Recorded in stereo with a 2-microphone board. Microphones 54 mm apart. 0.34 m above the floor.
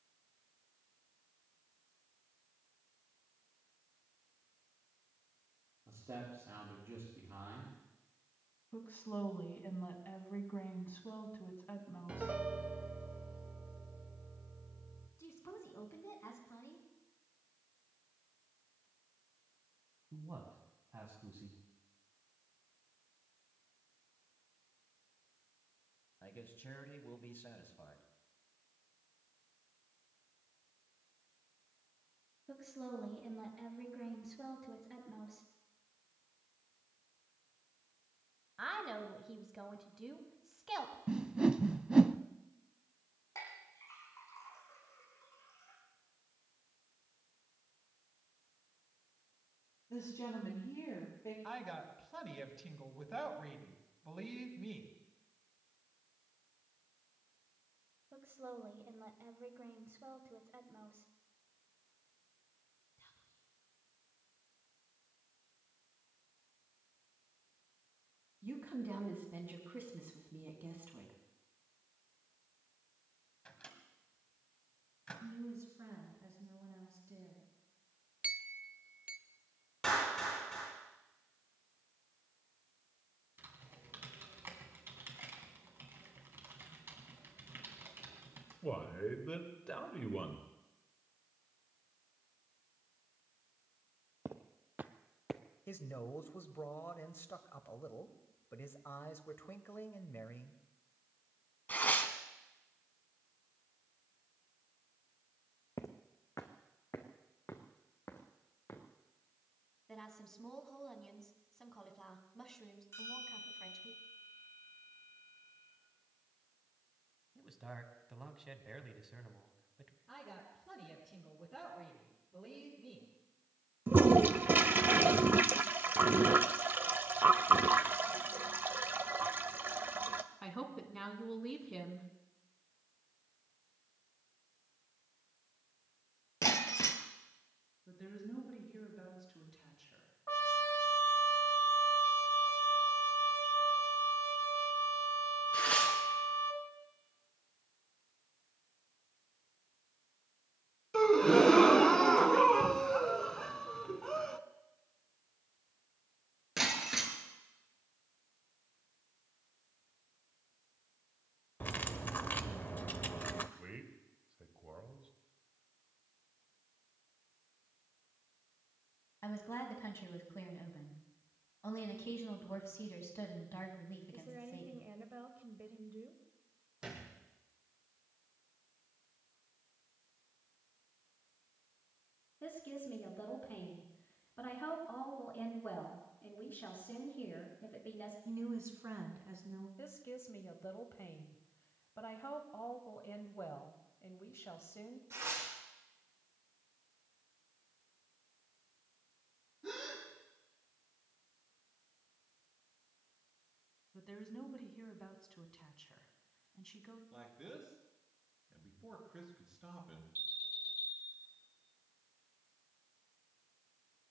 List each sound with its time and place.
5.9 s a man speaking: 60° right (ahead or behind), 8 m; by 7.7 s 50° right (ahead or behind), 8 m
8.7 s a woman speaking: 40° left (ahead or behind), 3 m
12.1 s a piano: 25° right (ahead or behind), 1.0 m
15.2 s a woman speaking: 60° left (ahead or behind), 3 m
20.1 s a man speaking: 50° right (ahead or behind), 2.5 m
26.2 s a man speaking: 40° left (ahead or behind), 2 m
32.5 s a woman speaking: centre (ahead or behind), 5.5 m
38.6 s a woman speaking: 10° right (ahead or behind), 1.6 m
41.1 s a whoosh: 20° right (ahead or behind), 0.6 m
43.4 s a clink: 70° left (ahead or behind), 10 m
49.9 s a woman speaking: 70° left (ahead or behind), 7 m
51.4 s a woman speaking: centre (ahead or behind), 2.5 m
58.1 s a woman speaking: 50° right (ahead or behind), 2.0 m
63.0 s whispering: 50° left (ahead or behind), 2.5 m
68.4 s a woman speaking: 40° right (ahead or behind), 3.5 m
73.5 s a microwave: 20° left (ahead or behind), 1.9 m
75.2 s a woman speaking: 65° right (ahead or behind), 4.5 m
78.2 s a clink: 25° right (ahead or behind), 0.8 m
79.8 s a clap: 10° left (ahead or behind), 9.5 m
83.4 s typing on a keyboard: 45° right (ahead or behind), 2.5 m
88.6 s a man speaking: 20° left (ahead or behind), 1.4 m
94.2 s footsteps: 55° right (ahead or behind), 0.9 m; by 95.4 s 5° left (ahead or behind), 0.6 m
95.7 s a man speaking: 45° left (ahead or behind), 1.2 m
101.7 s tearing paper: 35° left (ahead or behind), 1.4 m
105.8 s footsteps: 80° left, 1.4 m; by 108.8 s 50° left (ahead or behind), 3 m
109.9 s a woman speaking: 10° left (ahead or behind), 2.5 m
112.9 s a bell: 55° left (ahead or behind), 9 m
117.3 s a man speaking: 5° right (ahead or behind), 2 m
120.1 s a woman speaking: centre (ahead or behind), 8 m
123.9 s a toilet flushing: 40° right (ahead or behind), 0.7 m
130.4 s a woman speaking: 5° left (ahead or behind), 2.5 m
136.4 s breaking glass: 75° left (ahead or behind), 1.3 m
137.9 s a woman speaking: 5° right (ahead or behind), 5.5 m
140.3 s a trumpet: 55° left (ahead or behind), 1.3 m
145.5 s tearing paper: 25° left (ahead or behind), 3 m
150.9 s a gasp: 10° left (ahead or behind), 0.7 m
156.6 s breaking glass: 10° right (ahead or behind), 2.5 m
161.6 s cutlery clinking: 35° left (ahead or behind), 0.7 m
163.6 s a man speaking: 20° right (ahead or behind), 1.7 m
169.2 s a woman speaking: 55° left (ahead or behind), 3 m
174.1 s a woman speaking: 40° right (ahead or behind), 1.3 m
176.8 s a thud: 15° right (ahead or behind), 6 m
182.4 s a woman speaking: 40° left (ahead or behind), 5 m
188.2 s a woman speaking: 60° right (ahead or behind), 3 m
189.8 s a woman speaking: 55° left (ahead or behind), 1.5 m
195.1 s tearing paper: 60° right (ahead or behind), 6.5 m
199.6 s a gasp: 5° right (ahead or behind), 7.5 m
203.9 s a woman speaking: 10° left (ahead or behind), 2.5 m
207.1 s a man speaking: 15° right (ahead or behind), 4.5 m
210.2 s an alarm: 50° right (ahead or behind), 6 m